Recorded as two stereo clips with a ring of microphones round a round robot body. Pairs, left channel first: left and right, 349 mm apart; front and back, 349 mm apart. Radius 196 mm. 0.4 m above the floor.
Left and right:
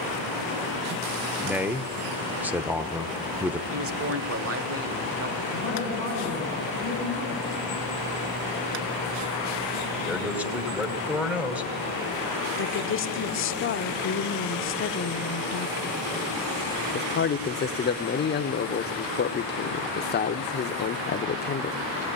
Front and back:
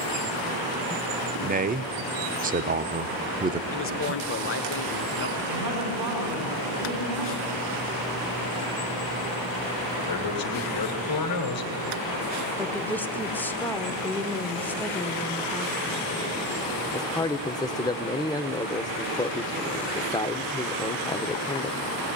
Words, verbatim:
Nay, said Oliver, with a... He was born to a life of Four knows. Like a distant star illuminating steadily in the darkness. His party consisted of many young nobles and court retainers, besides his own private attendants.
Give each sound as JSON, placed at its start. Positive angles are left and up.
{"t": 1.4, "sound": "a man speaking", "azimuth_deg": -170, "distance_m": 0.9}
{"t": 3.7, "sound": "a man speaking", "azimuth_deg": -45, "distance_m": 1.4}
{"t": 5.5, "sound": "a man speaking", "azimuth_deg": -155, "distance_m": 4.5}
{"t": 10.0, "sound": "a man speaking", "azimuth_deg": -5, "distance_m": 3.0}
{"t": 12.6, "sound": "a woman speaking", "azimuth_deg": 80, "distance_m": 1.1}
{"t": 16.9, "sound": "a man speaking", "azimuth_deg": 70, "distance_m": 0.8}